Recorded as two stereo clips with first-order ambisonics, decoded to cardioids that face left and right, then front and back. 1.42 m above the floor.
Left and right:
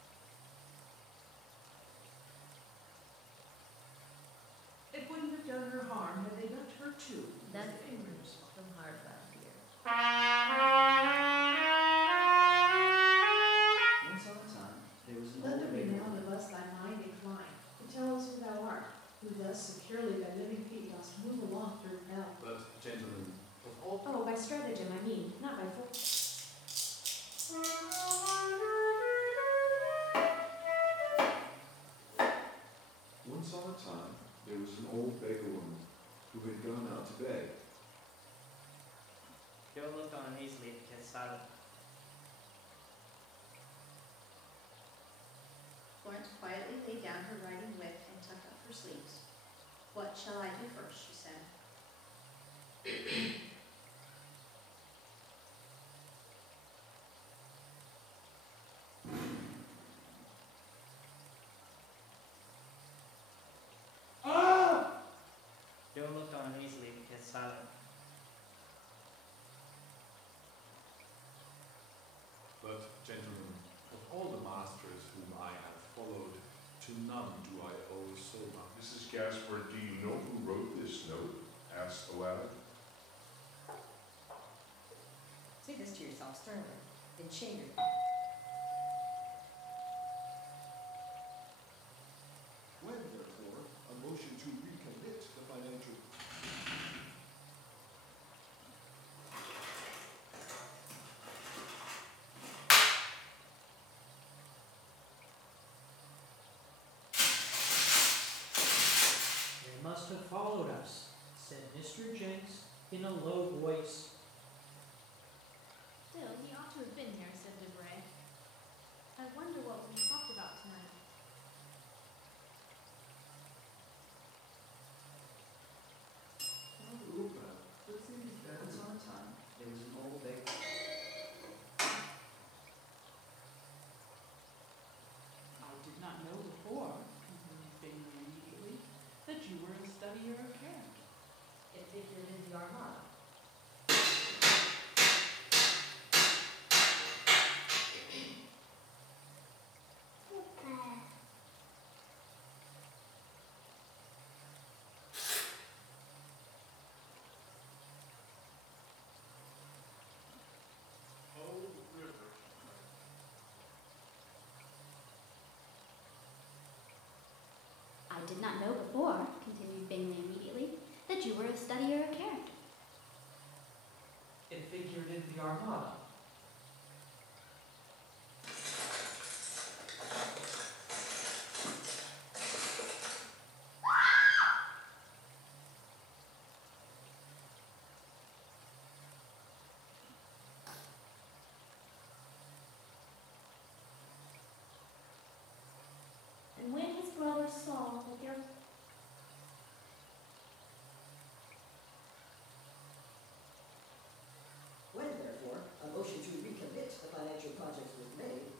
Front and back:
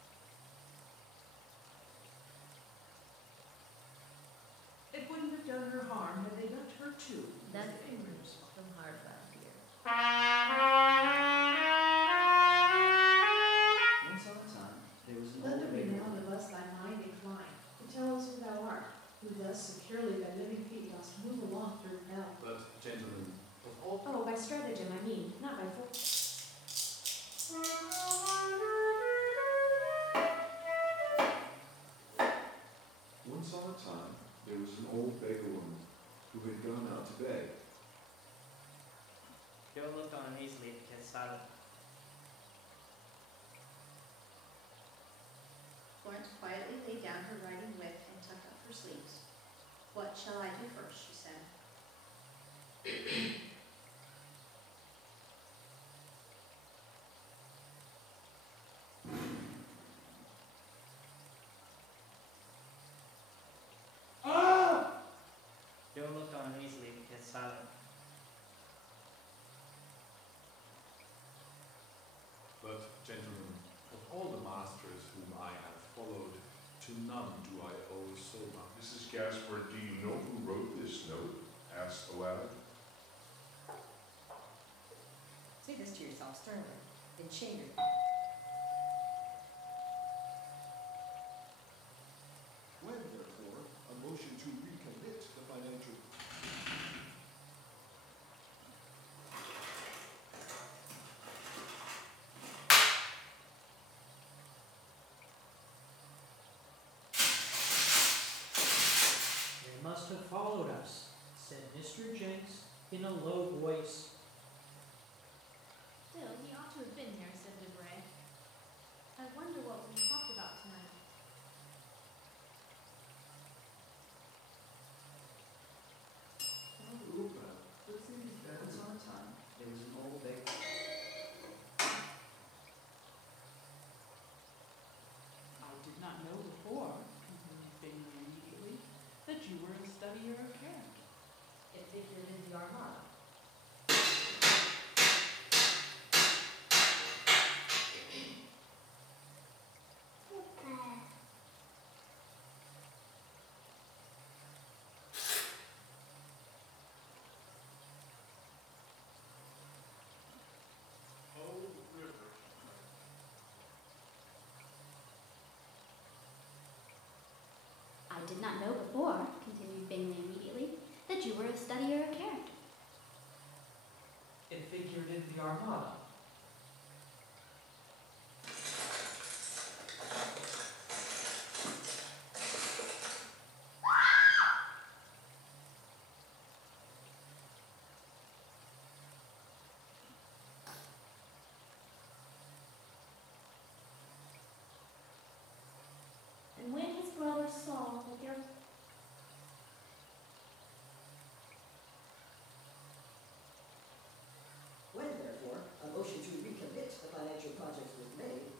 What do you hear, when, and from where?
4.9 s a woman speaking: 15° right, 0.9 m
7.5 s a woman speaking: 175° right, 0.5 m
9.8 s a trumpet: 45° right, 0.6 m
14.0 s a man speaking: 20° left, 0.7 m
15.4 s a woman speaking: 115° left, 1.2 m
22.4 s a man speaking: 160° left, 1.0 m
24.1 s a woman speaking: 50° left, 0.9 m
25.9 s chewing: 130° right, 0.7 m
27.5 s a flute: 70° left, 1.0 m
30.1 s chopping: 125° left, 1.8 m
33.2 s a man speaking: 165° right, 0.6 m
39.8 s a man speaking: 10° left, 0.6 m
46.0 s a woman speaking: 160° left, 0.9 m
52.8 s a cough: 5° left, 1.6 m
59.0 s an explosion: 130° right, 0.9 m
64.2 s a scream: 35° left, 0.7 m
66.0 s a man speaking: 110° left, 0.5 m
72.6 s a man speaking: 75° right, 0.6 m
78.7 s a man speaking: 70° left, 1.4 m
83.7 s footsteps: 80° left, 1.8 m; by 85.5 s 130° left, 1.5 m
85.6 s a man speaking: 170° left, 0.7 m
87.8 s a clink: 105° left, 2.0 m
92.8 s a man speaking: 135° right, 0.6 m
96.1 s a squeak: 10° right, 1.8 m
98.9 s a drawer: straight behind, 0.9 m
102.7 s a clap: 45° left, 0.5 m
107.1 s crumpling: 105° left, 1.9 m
109.6 s a man speaking: 135° right, 0.5 m
116.1 s a woman speaking: 100° left, 0.6 m
120.0 s a bell: 20° left, 1.3 m
126.8 s a man speaking: 20° right, 2.0 m
128.5 s a man speaking: 10° left, 1.3 m
130.5 s a clunk: 10° right, 1.6 m
135.6 s a woman speaking: 40° right, 0.6 m
141.7 s a man speaking: 20° right, 1.4 m
143.9 s hammering: 120° right, 0.8 m
147.9 s a cough: 90° left, 1.0 m
150.3 s a child speaking: 120° left, 1.7 m
155.1 s tearing paper: 10° left, 0.6 m
161.3 s a man speaking: 5° right, 1.5 m
168.1 s a woman speaking: 60° left, 0.6 m
174.5 s a man speaking: 10° right, 1.3 m
178.4 s keys jangling: 175° right, 0.8 m
183.8 s a scream: 15° left, 1.1 m
190.7 s writing: 110° right, 1.5 m
196.6 s a woman speaking: 75° left, 1.4 m
204.9 s a man speaking: 75° left, 1.8 m